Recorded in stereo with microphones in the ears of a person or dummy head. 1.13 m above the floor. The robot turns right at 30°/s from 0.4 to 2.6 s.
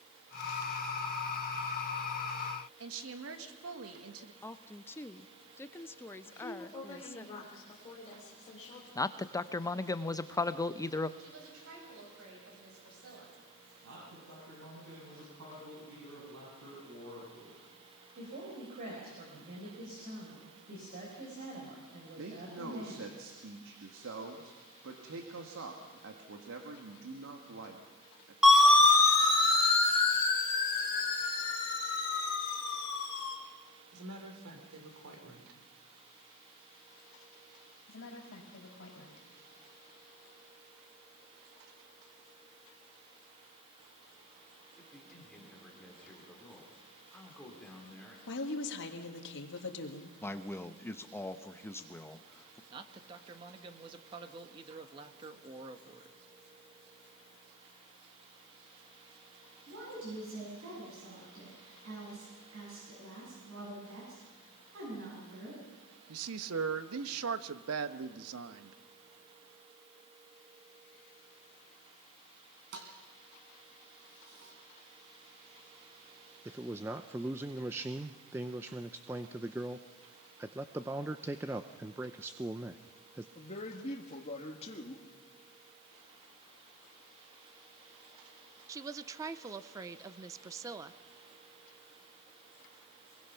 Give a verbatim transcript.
And she emerged fully into the... Often, too, Dickens' stories are in the setting. Not that Doctor Monaghan was a prodigal either of... She was a trifle afraid of Miss Priscilla. Not that Doctor Monaghan was a prodigal either of laughter or of wit. Before he crashed on the end of his tongue, he stuck his head out and looked Make up no said speech yourselves, but take us up at whatever you do not like. As a matter of fact, they were quite right. As a matter of fact, they were quite right. If the Indian ever gets here with a rope, I'll go down there. While he was hiding in the cave of Adullam, my will is all for his will. Not that Doctor Monaghan was a prodigal either of laughter or of words. Why do you say feathers, Doctor? Alice asked at last, rather vexed. I'm not a bird. You see, sir, these sharks are badly designed. If it was not for losing the machine, the Englishman explained to the girl, I'd let the bounder take it up and break a spool neck. As a very beautiful rudder, too. She was a trifle afraid of Miss Priscilla.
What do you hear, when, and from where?
2.8 s a woman speaking: 70° right (ahead or behind), 1.8 m
4.4 s a woman speaking: 10° left (ahead or behind), 0.6 m
6.2 s a woman speaking: 25° left (ahead or behind), 3 m
8.9 s a man speaking: 10° left (ahead or behind), 0.5 m
11.2 s a woman speaking: 70° right (ahead or behind), 7 m
13.8 s a man speaking: 80° right, 7 m
18.1 s a woman speaking: 55° right (ahead or behind), 4.5 m
22.2 s a man speaking: 75° right (ahead or behind), 2.0 m
28.4 s a siren: 5° right (ahead or behind), 2.5 m; by 33.3 s 60° left (ahead or behind), 5.5 m
33.9 s a woman speaking: 75° right (ahead or behind), 3.5 m
37.9 s a woman speaking: 65° left (ahead or behind), 5.5 m
44.8 s a man speaking: centre (ahead or behind), 2.5 m
48.3 s a woman speaking: 70° left (ahead or behind), 2 m
50.2 s a man speaking: 5° left (ahead or behind), 0.8 m
52.7 s a man speaking: 20° right (ahead or behind), 1.4 m
59.7 s a woman speaking: 65° right (ahead or behind), 7.5 m
66.1 s a man speaking: 75° right (ahead or behind), 1.1 m
72.7 s a thud: 65° right (ahead or behind), 3 m
76.5 s a man speaking: 5° right (ahead or behind), 0.6 m
83.3 s a man speaking: 40° left (ahead or behind), 1.5 m
88.7 s a woman speaking: 10° right (ahead or behind), 0.6 m